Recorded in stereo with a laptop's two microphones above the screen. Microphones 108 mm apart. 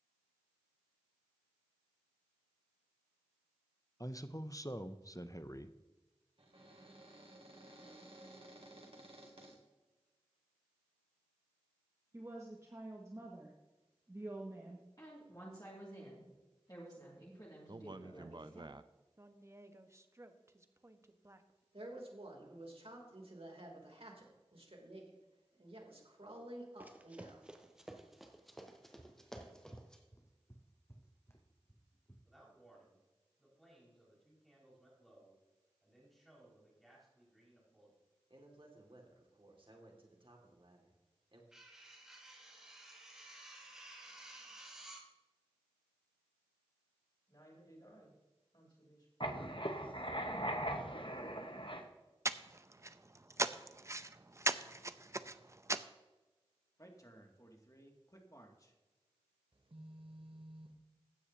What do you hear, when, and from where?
4.0 s a man speaking: 35° left (ahead or behind), 0.5 m
6.4 s a cupboard door: 65° right (ahead or behind), 2 m
12.1 s a woman speaking: 30° right (ahead or behind), 1.6 m
15.0 s a woman speaking: 35° left (ahead or behind), 2.5 m
17.7 s a man speaking: 45° right (ahead or behind), 0.5 m
19.2 s a woman speaking: 25° right (ahead or behind), 1.3 m
21.7 s a man speaking: 65° right (ahead or behind), 3 m
26.8 s running footsteps: 15° right (ahead or behind), 1.1 m; by 30.0 s 10° left (ahead or behind), 2.5 m
29.0 s footsteps: 20° left (ahead or behind), 1.0 m; by 32.1 s 25° left (ahead or behind), 3 m
32.2 s a man speaking: centre (ahead or behind), 5.5 m
38.3 s a man speaking: 55° right (ahead or behind), 2 m
41.5 s cutlery clinking: 5° right (ahead or behind), 3.5 m
47.3 s a woman speaking: 45° left (ahead or behind), 3.5 m
49.2 s writing: 55° left (ahead or behind), 1.0 m
52.2 s breathing: 30° right (ahead or behind), 0.6 m
56.8 s a man speaking: 35° left (ahead or behind), 2 m
59.5 s a phone buzzing: 60° right (ahead or behind), 1.1 m